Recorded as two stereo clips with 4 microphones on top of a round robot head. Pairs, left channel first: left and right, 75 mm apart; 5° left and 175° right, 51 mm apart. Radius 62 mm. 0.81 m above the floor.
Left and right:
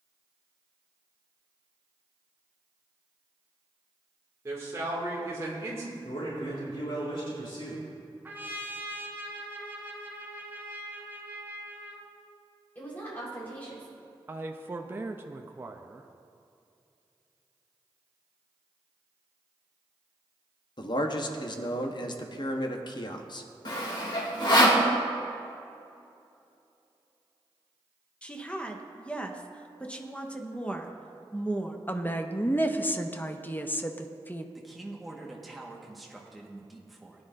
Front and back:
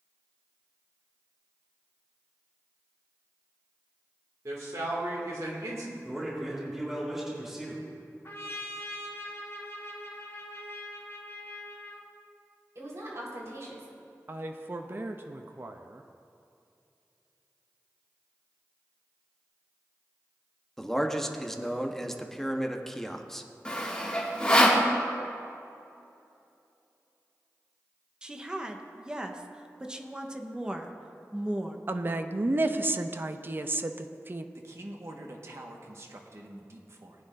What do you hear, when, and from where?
4.5 s a man speaking: 145° right, 2.5 m
6.0 s a man speaking: 100° left, 3.5 m
8.2 s a trumpet: 30° right, 1.4 m
12.8 s a woman speaking: 160° left, 4.5 m
14.3 s a man speaking: 145° right, 0.6 m
20.8 s a man speaking: 90° left, 1.1 m
23.6 s sawing: 75° left, 2 m
28.2 s a woman speaking: 140° left, 1.0 m
31.9 s a woman speaking: 150° left, 0.7 m
34.5 s a man speaking: straight behind, 1.4 m